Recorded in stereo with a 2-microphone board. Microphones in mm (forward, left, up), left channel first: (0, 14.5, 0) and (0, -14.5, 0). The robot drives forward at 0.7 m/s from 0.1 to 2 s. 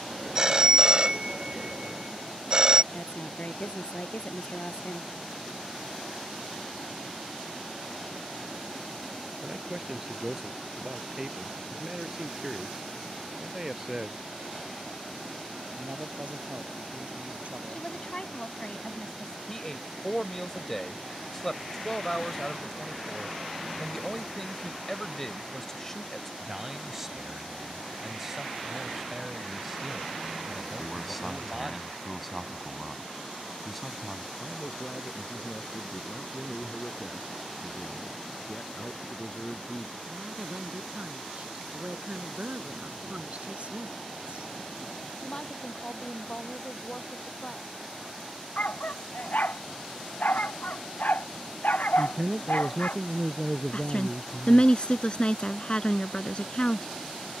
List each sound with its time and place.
0.3 s a phone ringing: 25° right (ahead or behind); by 2.8 s 30° right (ahead or behind)
2.9 s a woman speaking: 70° left (ahead or behind)
9.4 s a man speaking: 15° right (ahead or behind)
15.8 s a man speaking: 55° right (ahead or behind)
17.7 s a woman speaking: 40° left (ahead or behind)
19.5 s a man speaking: 15° left (ahead or behind)
26.4 s a man speaking: 15° right (ahead or behind)
30.8 s a man speaking: 5° left (ahead or behind)
34.4 s a man speaking: 45° left (ahead or behind)
40.1 s a woman speaking: 55° right (ahead or behind)
45.2 s a woman speaking: 40° left (ahead or behind)
48.6 s a dog barking: 80° left
52.0 s a man speaking: 5° right (ahead or behind)
53.7 s a woman speaking: 35° left (ahead or behind)